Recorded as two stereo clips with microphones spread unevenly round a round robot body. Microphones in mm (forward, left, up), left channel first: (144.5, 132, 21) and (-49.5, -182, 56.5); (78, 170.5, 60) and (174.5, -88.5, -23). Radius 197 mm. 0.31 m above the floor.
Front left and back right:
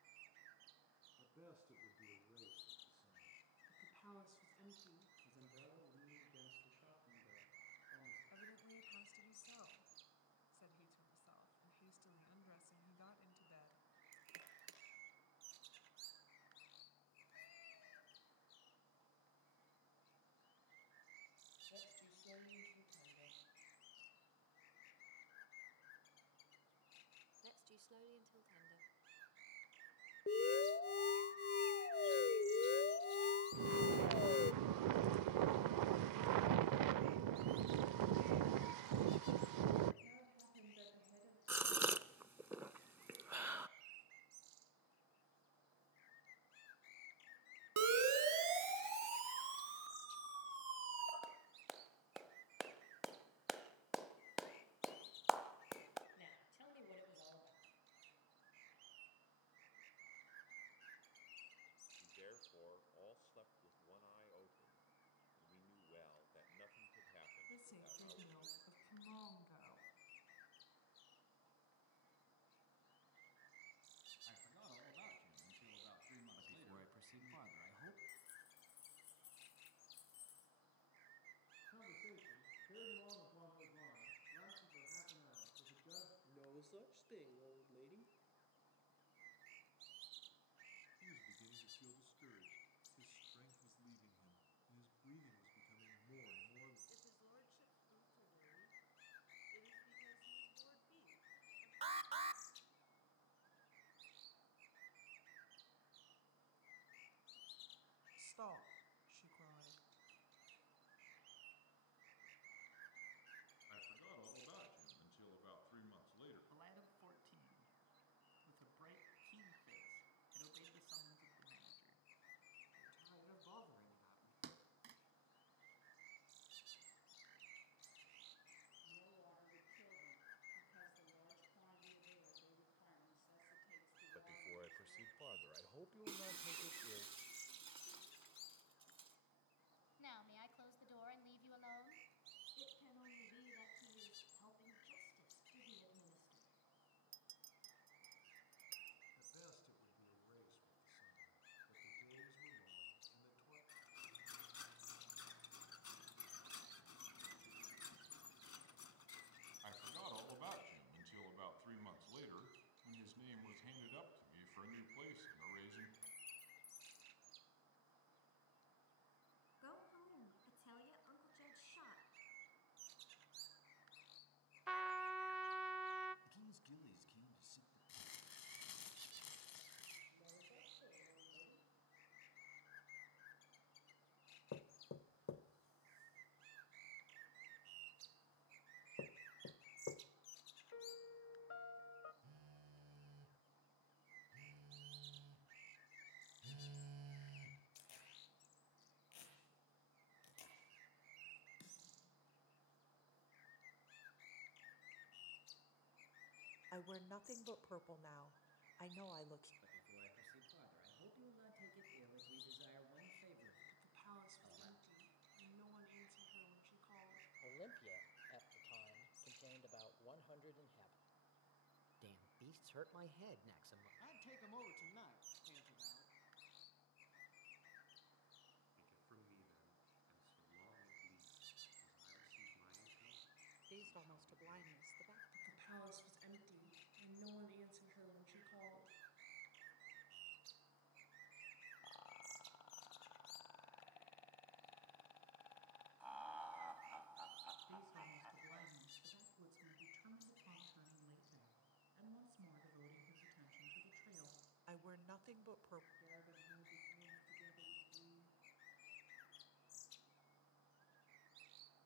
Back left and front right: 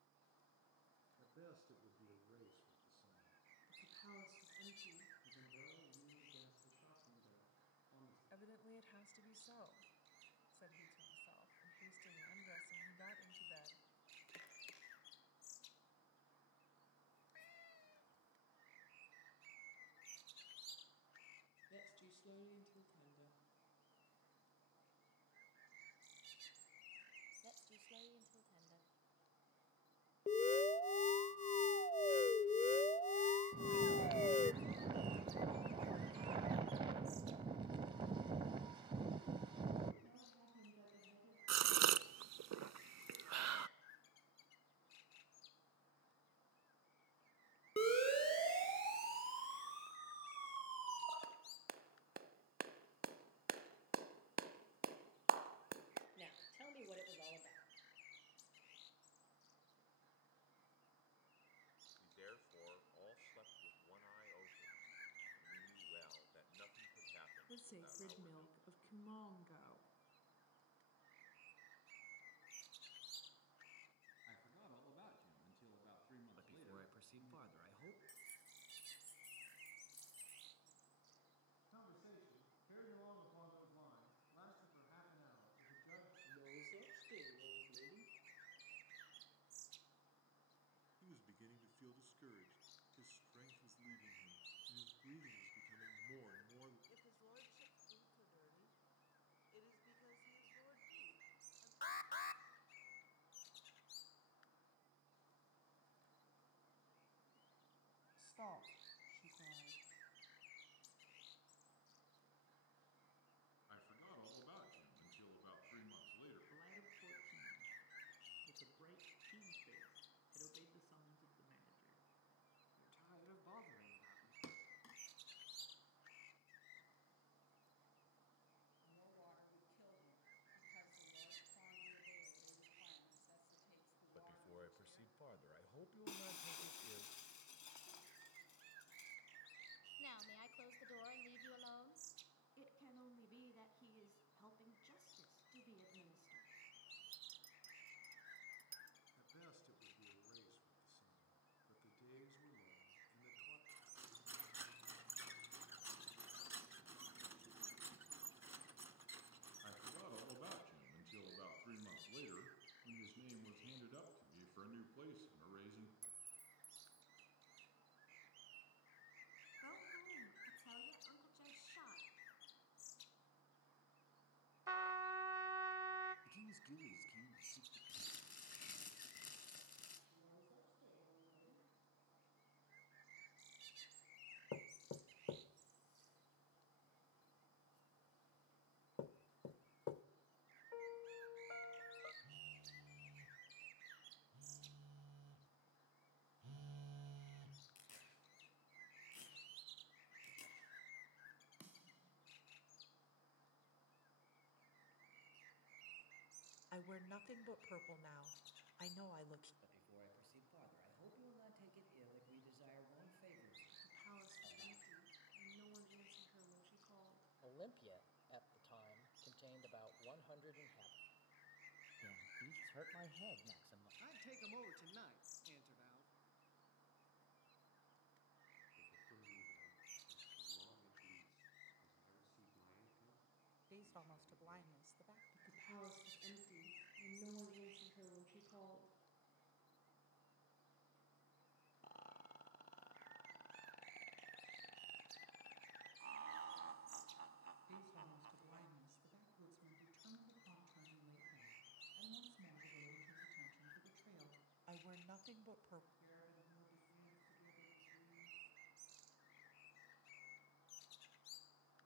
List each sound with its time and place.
1.2 s a man speaking: 40° right, 4 m; by 3.4 s 20° right, 4 m
3.7 s a woman speaking: 30° right, 4.5 m
5.2 s a woman speaking: 175° left, 8 m
8.3 s a woman speaking: 55° left, 1.8 m
14.1 s crushing: straight behind, 3 m
17.1 s a cat meowing: 115° left, 1.1 m
21.7 s a woman speaking: 65° left, 8 m
27.4 s a woman speaking: 95° right, 1.0 m
30.3 s an alarm: 35° left, 0.8 m
33.5 s snoring: 115° right, 0.5 m
40.0 s a woman speaking: 115° right, 7.5 m
41.5 s a gasp: 35° right, 0.8 m
47.8 s a siren: 170° right, 4.5 m; by 51.1 s 160° right, 7.5 m
51.2 s a clap: 30° right, 1.4 m
56.2 s a woman speaking: 20° left, 6.5 m
62.0 s a man speaking: 90° left, 1.1 m
67.5 s a woman speaking: 35° left, 3.5 m
74.3 s a man speaking: straight behind, 3 m
76.4 s a man speaking: 80° right, 2.5 m
78.1 s keys jangling: 50° left, 9 m
81.7 s a man speaking: 135° left, 5 m
86.2 s a woman speaking: 30° right, 6.5 m
91.0 s a man speaking: 5° left, 3.5 m
96.9 s a woman speaking: 80° left, 1.9 m
101.8 s an alarm: 170° left, 0.7 m
108.2 s a woman speaking: 165° right, 1.6 m
113.7 s a man speaking: 100° left, 4 m
116.5 s a man speaking: 170° right, 2.5 m
122.8 s a man speaking: 90° left, 3.5 m
124.4 s a thud: 170° left, 0.8 m
128.8 s a woman speaking: 115° left, 5.5 m
134.2 s a man speaking: 140° left, 1.0 m
136.1 s breaking glass: 160° left, 1.1 m
140.0 s a woman speaking: 85° left, 1.7 m
142.6 s a woman speaking: 25° left, 3.5 m
147.1 s a clink: 85° right, 1.1 m
149.2 s a man speaking: 85° left, 4 m
153.7 s cutlery clinking: 5° left, 2.0 m
159.6 s a man speaking: 125° right, 3.5 m
166.0 s a clink: 25° right, 0.8 m
169.6 s a woman speaking: 105° left, 4 m
174.7 s a trumpet: 30° right, 0.9 m
176.2 s a man speaking: 45° left, 2.5 m
177.9 s crumpling: 70° left, 3.5 m
180.1 s a woman speaking: 115° right, 7.5 m
184.5 s knocking: 70° left, 0.6 m
190.7 s a piano: 95° left, 0.9 m
192.2 s a phone buzzing: 95° right, 2.5 m
197.8 s tearing paper: 80° left, 9.5 m
201.6 s a snare drum: 5° left, 2.5 m
206.7 s a woman speaking: 115° left, 1.0 m
209.6 s a man speaking: 80° right, 6.5 m
213.7 s a woman speaking: 105° right, 4 m
217.4 s a man speaking: 20° left, 1.3 m
222.0 s a man speaking: 125° right, 1.0 m
224.0 s a man speaking: 15° right, 2.5 m
228.8 s a man speaking: straight behind, 4.5 m
233.7 s a woman speaking: 75° right, 1.2 m
235.3 s a woman speaking: 165° right, 5 m
241.8 s a rattle: 50° left, 3 m
246.0 s laughter: 35° right, 1.9 m
247.7 s a woman speaking: 95° right, 5.5 m
254.7 s a woman speaking: 85° right, 1.2 m
256.0 s a woman speaking: 160° left, 8 m